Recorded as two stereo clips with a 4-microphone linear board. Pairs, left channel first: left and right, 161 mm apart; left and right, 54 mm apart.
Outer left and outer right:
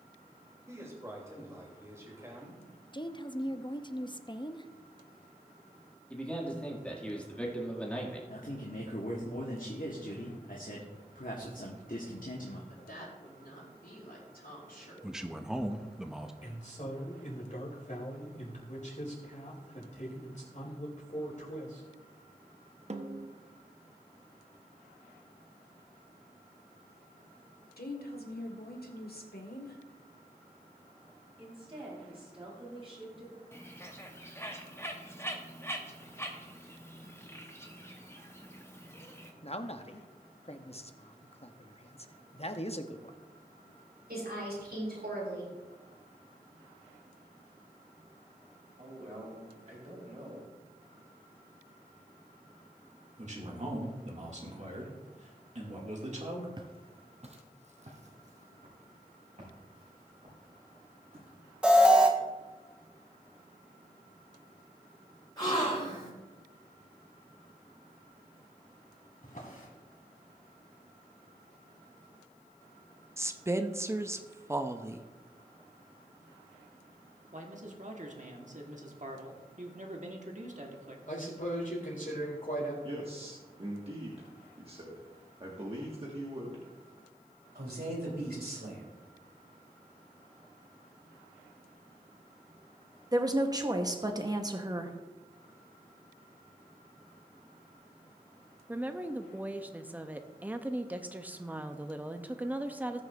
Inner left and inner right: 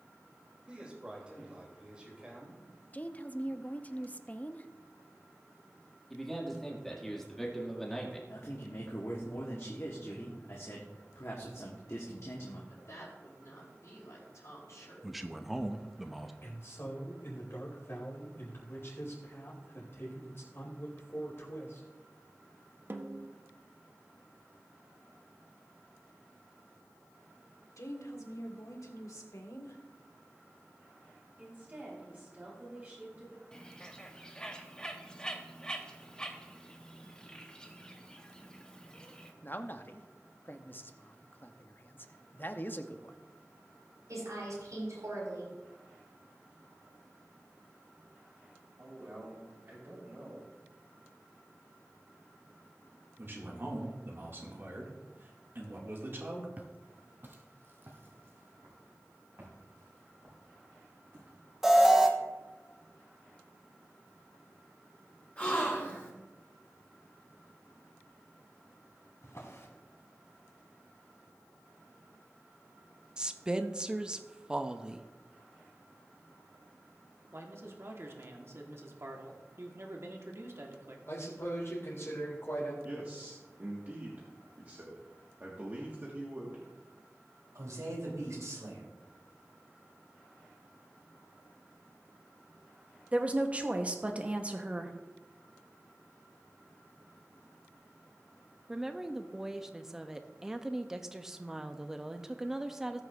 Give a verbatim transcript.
Be as bright and lively as you can. Jade tells me you're going to New Spain? He began to think that he was the victim of a nightmare. Nothing can make her worth more than she is, Judy, I said, perhaps with some discontent among them. But that would not be like Tom Sherwood. When she went home, the mouse... And so, in the dark valley into which his path had taken its unlooked-for twist, Jade tells me you're going to New Spain? Instead, he stealthily shifted the... Now, Naughty, cried Missus Mom, clapping her hands. That is a good one. His eyes peaked horribly. Oh, well, I don't know. When she went home, the mouse inquired, and what was the child? Spencer's Folly. Why, Missus Rogers, ma'am, said Missus Bartle. You've never been introduced, I declare. I suppose you consider it quite a... Yes, indeed, he said. I believe that he would. Jose the Beast Slayer. There was no choice but to answer her. Remembering the boyishness of it, Anthony Dexter smiled a little and took another satisfaction.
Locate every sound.
0.7 s a man speaking: 20° right (ahead or behind), 3 m
2.9 s a woman speaking: 30° left (ahead or behind), 0.6 m
6.1 s a man speaking: 10° left (ahead or behind), 1.9 m
8.3 s a man speaking: 60° left (ahead or behind), 1.3 m
12.7 s a woman speaking: 70° left (ahead or behind), 4.5 m
15.0 s a man speaking: 5° right (ahead or behind), 0.6 m
16.4 s a man speaking: 50° left (ahead or behind), 4.5 m
22.9 s a snare drum: 45° right (ahead or behind), 0.7 m
27.8 s a woman speaking: 75° left (ahead or behind), 1.6 m
31.4 s a woman speaking: 35° right (ahead or behind), 4 m
33.5 s a bird: 15° left (ahead or behind), 1.0 m
39.4 s a man speaking: 40° left (ahead or behind), 0.8 m
44.1 s a woman speaking: 80° right, 5 m
48.8 s a man speaking: 50° right (ahead or behind), 5 m
53.2 s a man speaking: 45° right (ahead or behind), 2 m
56.6 s footsteps: 30° right (ahead or behind), 1.0 m; by 61.4 s 50° right (ahead or behind), 6 m
61.6 s an alarm: 5° right (ahead or behind), 1.2 m
65.4 s a gasp: 25° left (ahead or behind), 4 m
69.2 s a drawer: 60° left (ahead or behind), 1.9 m
73.2 s a woman speaking: 15° right (ahead or behind), 0.5 m
77.3 s a man speaking: 50° right (ahead or behind), 1.4 m
81.1 s a man speaking: 55° left (ahead or behind), 4 m
82.8 s a man speaking: 35° right (ahead or behind), 1.4 m
87.5 s a man speaking: 75° right (ahead or behind), 3 m
93.1 s a woman speaking: 25° right (ahead or behind), 0.9 m
98.7 s a woman speaking: 10° right (ahead or behind), 0.6 m